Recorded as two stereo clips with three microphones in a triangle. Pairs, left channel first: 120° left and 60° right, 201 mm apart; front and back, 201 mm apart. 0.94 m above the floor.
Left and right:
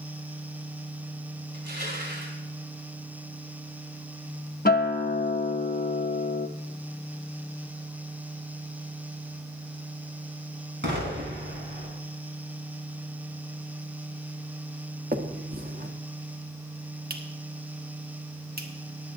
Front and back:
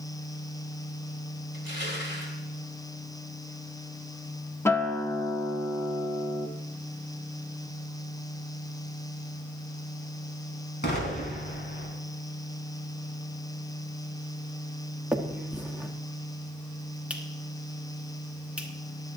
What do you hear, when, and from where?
1.5 s crushing: 25° right, 3 m
4.7 s a guitar: 75° left, 0.8 m
10.8 s an explosion: 35° right, 4 m
15.1 s a finger snap: 95° right, 1.2 m